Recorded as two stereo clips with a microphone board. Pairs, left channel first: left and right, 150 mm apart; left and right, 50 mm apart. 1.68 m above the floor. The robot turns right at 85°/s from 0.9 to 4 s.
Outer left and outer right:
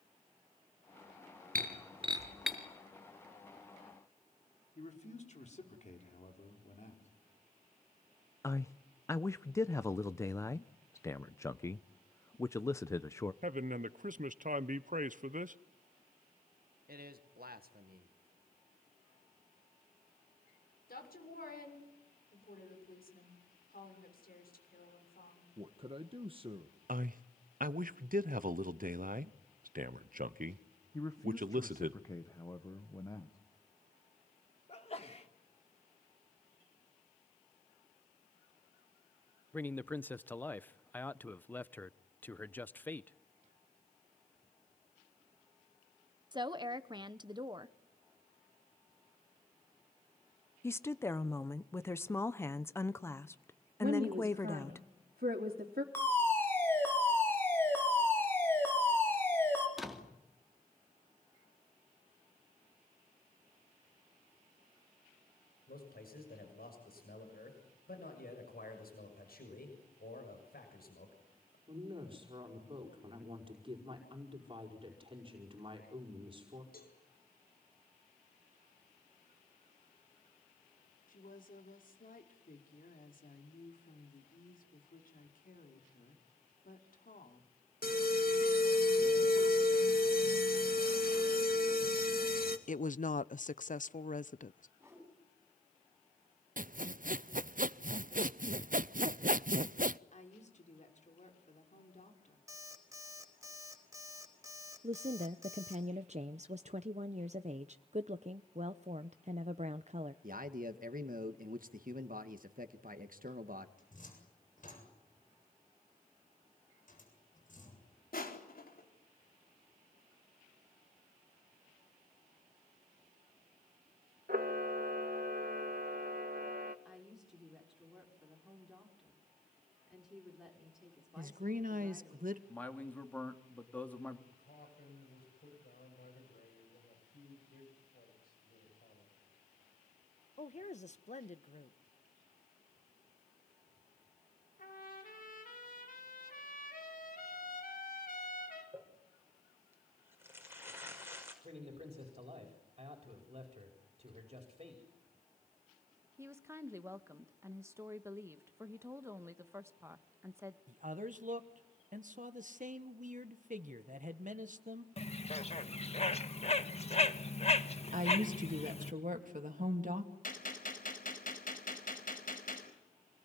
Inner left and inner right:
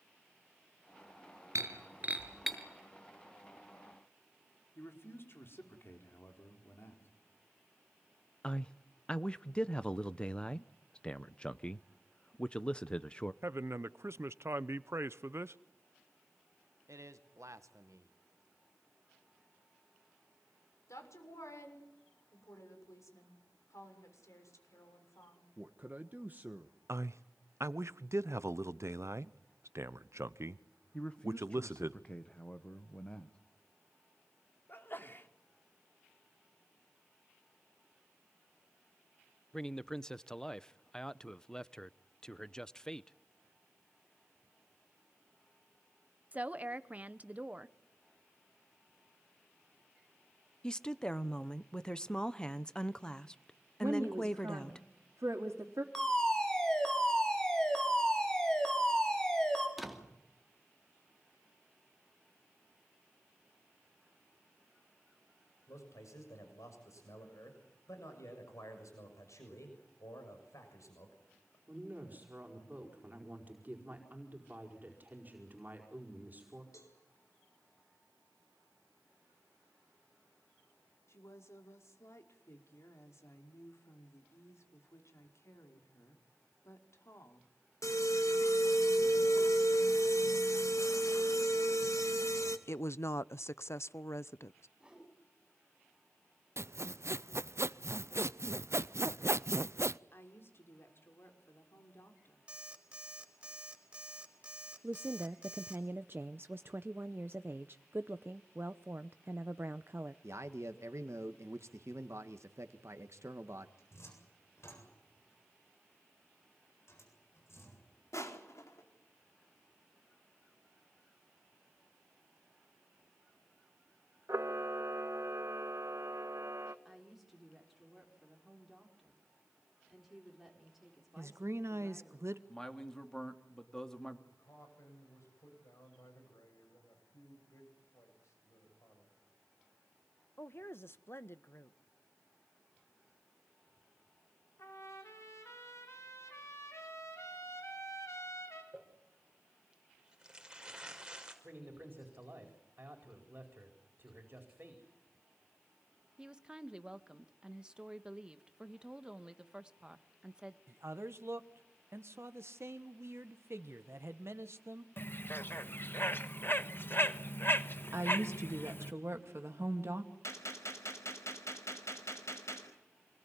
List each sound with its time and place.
1.6 s breaking glass: 70° right (ahead or behind), 4.5 m; by 2.6 s 5° left (ahead or behind), 4.5 m
4.8 s a man speaking: 50° left (ahead or behind), 5 m
8.4 s a man speaking: 20° left (ahead or behind), 0.6 m
13.4 s a man speaking: 60° right (ahead or behind), 0.7 m
16.9 s a man speaking: 80° right, 1.8 m
20.9 s a woman speaking: 80° left, 7 m
25.6 s a man speaking: 35° right (ahead or behind), 1.3 m
26.9 s a man speaking: 65° right (ahead or behind), 0.9 m
30.9 s a man speaking: 20° left (ahead or behind), 1.4 m
34.7 s a sneeze: 45° left (ahead or behind), 3.5 m
39.5 s a man speaking: 10° left (ahead or behind), 0.7 m
46.3 s a woman speaking: 30° right (ahead or behind), 1.2 m
50.6 s a woman speaking: 15° left (ahead or behind), 0.9 m
53.8 s a woman speaking: 80° right, 3 m
55.9 s a fire alarm: 15° left (ahead or behind), 6 m
59.8 s a door slam: centre (ahead or behind), 3 m
65.7 s a man speaking: 85° left, 6.5 m
71.7 s a woman speaking: 35° right (ahead or behind), 5 m
76.7 s a cowbell: 80° left, 7 m
81.1 s a woman speaking: 65° left (ahead or behind), 3.5 m
87.8 s an alarm: 80° left, 2.5 m
92.7 s a woman speaking: 60° left (ahead or behind), 0.6 m
94.8 s a whoosh: 15° right (ahead or behind), 9 m
96.6 s sawing: 65° right (ahead or behind), 0.5 m
100.1 s a woman speaking: 50° left (ahead or behind), 5 m
102.5 s an alarm clock: 20° right (ahead or behind), 3.5 m
104.8 s a woman speaking: 50° right (ahead or behind), 0.7 m
110.2 s a man speaking: 65° right (ahead or behind), 1.6 m
113.8 s a cupboard door: 60° left (ahead or behind), 7.5 m
118.1 s crushing: 70° left (ahead or behind), 4 m
124.3 s a camera shutter: 75° right (ahead or behind), 1.8 m
126.8 s a woman speaking: 5° right (ahead or behind), 4 m
131.2 s a woman speaking: 65° right (ahead or behind), 1.6 m
132.5 s a man speaking: 10° left (ahead or behind), 3 m
134.3 s a man speaking: 80° left, 10 m
140.4 s a woman speaking: 50° left (ahead or behind), 1.0 m
144.6 s a trumpet: 65° left (ahead or behind), 6 m
148.7 s crumpling: 15° right (ahead or behind), 5.5 m
151.4 s a man speaking: 45° right (ahead or behind), 4.5 m
156.2 s a woman speaking: 15° right (ahead or behind), 1.5 m
160.7 s a man speaking: 60° right (ahead or behind), 1.4 m
165.0 s a bird: 45° left (ahead or behind), 1.3 m
167.9 s a woman speaking: 60° right (ahead or behind), 3 m
170.2 s a gunshot: 65° left (ahead or behind), 5 m